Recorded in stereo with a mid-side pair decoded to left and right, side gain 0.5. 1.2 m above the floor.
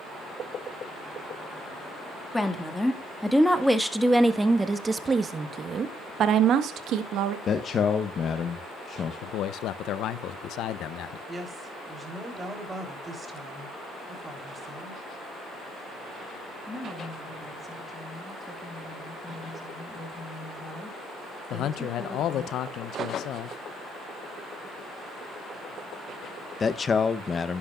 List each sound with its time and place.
2.3 s a woman speaking: 10° left, 2 m; by 7.4 s 75° right, 1.6 m
7.5 s a man speaking: 50° left, 1.2 m
9.2 s a man speaking: 70° left, 0.7 m
11.3 s a woman speaking: 25° right, 3.5 m
16.7 s a woman speaking: 15° left, 6.5 m
21.5 s a man speaking: 65° left, 0.7 m
26.6 s a man speaking: 30° left, 0.8 m